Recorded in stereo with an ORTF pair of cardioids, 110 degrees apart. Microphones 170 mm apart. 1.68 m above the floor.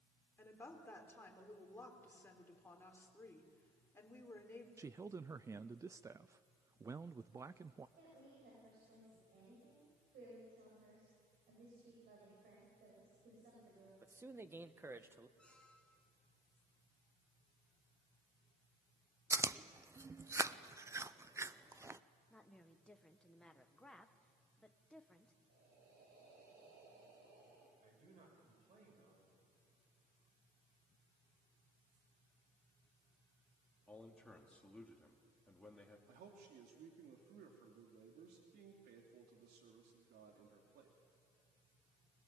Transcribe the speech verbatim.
And about that time a little luck descended upon us three, and we were enabled... She held in her hand a distaff, wound with black and white. But soon they gained courage to... Not merely different in the matter of graph, but different... I do not complain of it. All in turn saluted him, and when they had... I hope she is reaping the fruit of her good labors, being faithful to the service of God in her place.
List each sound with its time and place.
0.4 s a woman speaking: 15° left, 4.5 m
4.8 s a man speaking: 20° right, 0.5 m
8.0 s a woman speaking: 60° right, 9.5 m
14.0 s a man speaking: 15° right, 1.4 m
15.4 s a squeak: 5° left, 3 m
19.3 s chewing: 15° right, 0.7 m
22.3 s a woman speaking: 5° left, 1.6 m
25.5 s breathing: 70° right, 5 m
27.8 s a man speaking: 50° right, 7.5 m
33.9 s a man speaking: 5° left, 3.5 m
36.1 s a man speaking: 70° right, 3 m